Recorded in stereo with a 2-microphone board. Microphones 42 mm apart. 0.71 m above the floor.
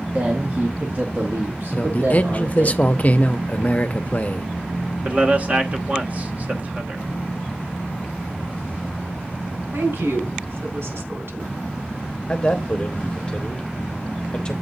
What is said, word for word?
then he picked up the leaves. So the edge of this volcano, America played. But let us act at once, said the feather. Thank you, said Missus Thornton. Had that footage continued, and took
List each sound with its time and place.
0.1 s a man speaking: 35° right (ahead or behind), 1.5 m; by 2.7 s 65° right (ahead or behind), 2.5 m
1.7 s a man speaking: 40° left (ahead or behind), 0.6 m
5.0 s a man speaking: 35° right (ahead or behind), 1.3 m
9.7 s a woman speaking: 75° right (ahead or behind), 4 m
12.3 s a man speaking: 25° left (ahead or behind), 1.0 m